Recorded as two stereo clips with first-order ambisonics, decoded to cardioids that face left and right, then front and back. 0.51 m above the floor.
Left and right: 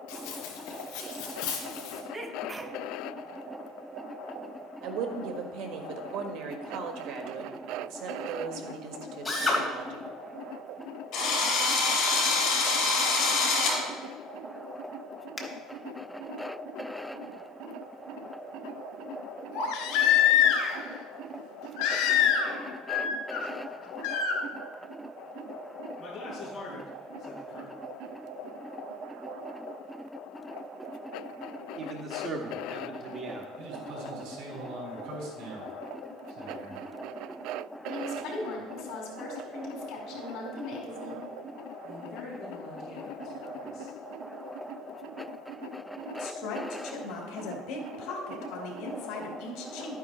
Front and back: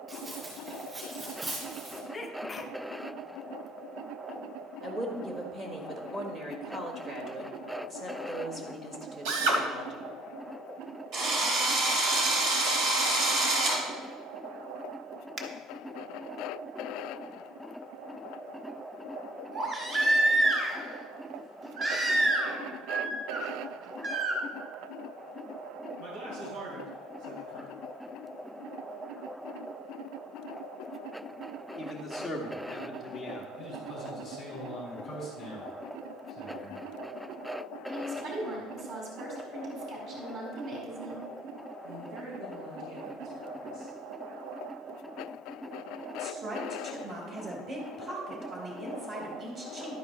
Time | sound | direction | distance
0.1 | running footsteps | 105° left | 4 m
2.1 | a sneeze | 45° right | 0.7 m
4.8 | a woman speaking | 105° right | 1.7 m
9.2 | a drill | 175° left | 2 m
11.1 | a drill | 140° left | 4.5 m
15.4 | a finger snap | 165° left | 0.9 m
19.5 | a baby crying | 115° left | 2 m
26.0 | a man speaking | 170° left | 3.5 m
31.8 | a man speaking | 80° right | 0.9 m
33.6 | a man speaking | 85° right | 5 m
37.9 | a woman speaking | 135° left | 4.5 m
41.8 | a woman speaking | 155° left | 5 m
46.2 | a woman speaking | 120° left | 3 m